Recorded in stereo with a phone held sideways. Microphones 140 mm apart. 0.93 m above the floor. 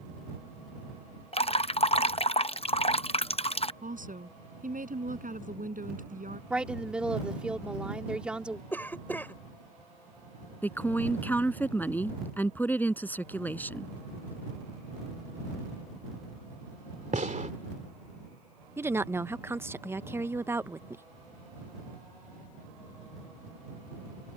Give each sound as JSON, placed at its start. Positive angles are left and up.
{"t": 1.3, "sound": "dripping", "side_deg": 45}
{"t": 3.8, "sound": "a woman speaking", "side_deg": -75}
{"t": 6.5, "sound": "a woman speaking", "side_deg": -5}
{"t": 8.7, "sound": "a cough", "side_deg": 15}
{"t": 10.6, "sound": "a woman speaking", "side_deg": 15}
{"t": 17.1, "sound": "a gunshot", "side_deg": -60}
{"t": 18.8, "sound": "a woman speaking", "side_deg": -20}